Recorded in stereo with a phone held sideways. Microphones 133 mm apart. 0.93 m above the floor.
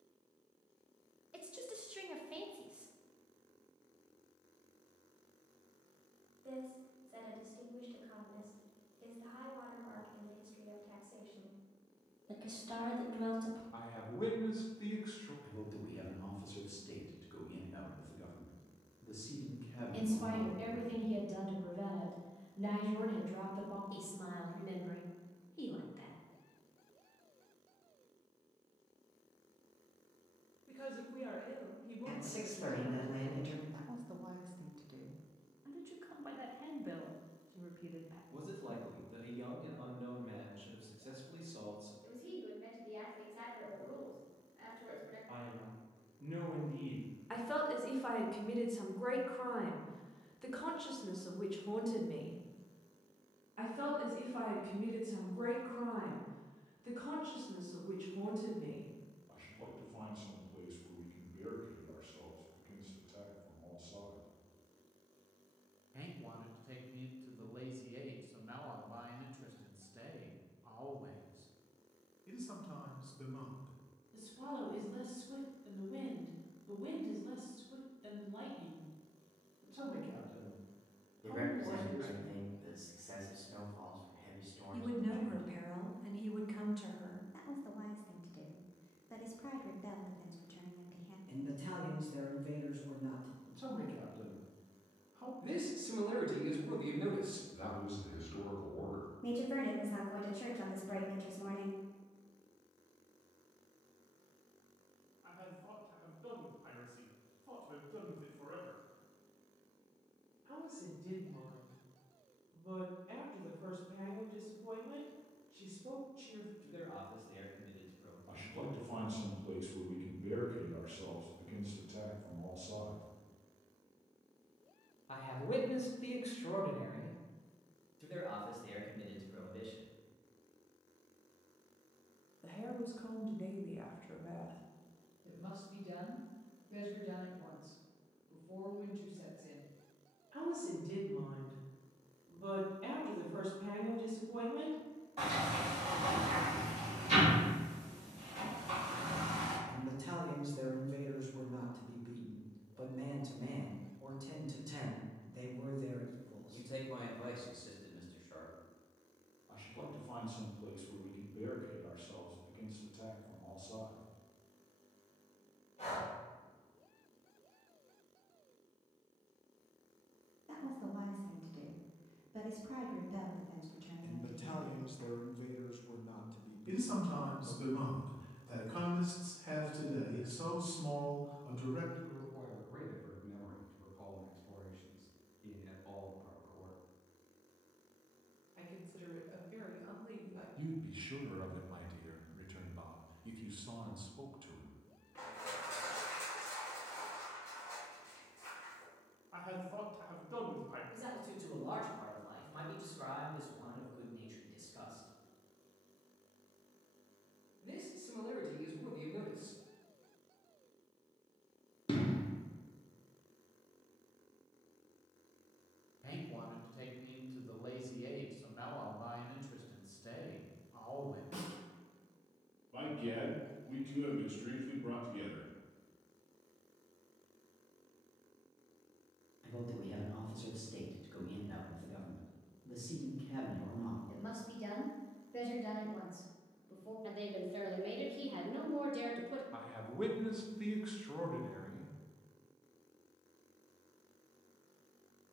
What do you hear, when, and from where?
1.3 s a woman speaking: 10° right (ahead or behind), 0.6 m
6.4 s a woman speaking: 40° right (ahead or behind), 1.9 m
12.3 s a woman speaking: 35° right (ahead or behind), 1.0 m
13.7 s a man speaking: 30° left (ahead or behind), 0.9 m
15.4 s a man speaking: 20° left (ahead or behind), 0.9 m
19.9 s a woman speaking: 55° right (ahead or behind), 1.7 m
23.9 s a woman speaking: 20° left (ahead or behind), 1.0 m
30.7 s a woman speaking: 15° left (ahead or behind), 0.7 m
32.0 s a man speaking: 50° left (ahead or behind), 1.4 m
33.7 s a woman speaking: 30° right (ahead or behind), 0.5 m
35.6 s a woman speaking: 20° right (ahead or behind), 0.7 m
38.3 s a man speaking: 50° right (ahead or behind), 1.0 m
42.0 s a woman speaking: 50° right (ahead or behind), 1.5 m
45.3 s a man speaking: 70° right (ahead or behind), 1.1 m
47.3 s a woman speaking: 5° left (ahead or behind), 0.7 m
53.6 s a woman speaking: 65° right (ahead or behind), 1.5 m
59.3 s a man speaking: 35° right (ahead or behind), 1.6 m
65.9 s a man speaking: 20° right (ahead or behind), 0.6 m
72.3 s a man speaking: 5° left (ahead or behind), 0.8 m
74.1 s a woman speaking: 55° right (ahead or behind), 1.5 m
79.6 s a man speaking: 50° right (ahead or behind), 1.8 m
81.2 s a man speaking: 35° right (ahead or behind), 1.3 m
84.7 s a woman speaking: centre (ahead or behind), 0.7 m
87.3 s a woman speaking: 20° left (ahead or behind), 0.7 m
91.3 s a man speaking: 80° right, 1.3 m
93.5 s a man speaking: 30° right (ahead or behind), 1.6 m
95.4 s a man speaking: 40° right (ahead or behind), 1.0 m
97.5 s a man speaking: 50° left (ahead or behind), 1.1 m
99.2 s a woman speaking: 20° left (ahead or behind), 0.7 m
105.2 s a man speaking: 35° right (ahead or behind), 1.9 m
110.5 s a woman speaking: 60° right (ahead or behind), 1.2 m
116.6 s a man speaking: 50° left (ahead or behind), 1.1 m
118.3 s a man speaking: 55° right (ahead or behind), 1.3 m
125.1 s a man speaking: 55° left (ahead or behind), 0.7 m
128.0 s a man speaking: centre (ahead or behind), 0.9 m
132.4 s a woman speaking: 15° left (ahead or behind), 0.5 m
135.2 s a woman speaking: 75° right (ahead or behind), 1.5 m
140.3 s a woman speaking: 60° right (ahead or behind), 1.9 m
145.2 s a sliding door: 55° right (ahead or behind), 2.0 m
149.7 s a man speaking: 25° right (ahead or behind), 1.0 m
156.5 s a man speaking: 35° left (ahead or behind), 1.0 m
159.5 s a man speaking: 35° left (ahead or behind), 1.2 m
165.8 s breathing: 50° left (ahead or behind), 1.1 m
170.5 s a woman speaking: 55° right (ahead or behind), 1.3 m
174.0 s a man speaking: 40° left (ahead or behind), 0.5 m
176.7 s a man speaking: 45° right (ahead or behind), 1.5 m
181.9 s a man speaking: 10° left (ahead or behind), 1.9 m
188.6 s a woman speaking: 75° right (ahead or behind), 1.4 m
190.6 s a man speaking: 40° right (ahead or behind), 0.5 m
195.2 s crushing: 20° left (ahead or behind), 1.1 m
199.3 s a man speaking: 25° right (ahead or behind), 0.7 m
200.9 s a man speaking: 25° right (ahead or behind), 1.4 m
207.6 s a man speaking: 40° right (ahead or behind), 1.5 m
211.9 s an explosion: 40° left (ahead or behind), 0.7 m
216.0 s a man speaking: 25° left (ahead or behind), 0.7 m
221.3 s a snare drum: 60° right (ahead or behind), 1.1 m
222.7 s a man speaking: 60° right (ahead or behind), 1.7 m
229.4 s a man speaking: 20° left (ahead or behind), 1.2 m
234.1 s a woman speaking: 15° left (ahead or behind), 1.4 m
237.0 s a woman speaking: 50° right (ahead or behind), 0.8 m
239.5 s a man speaking: 5° right (ahead or behind), 0.6 m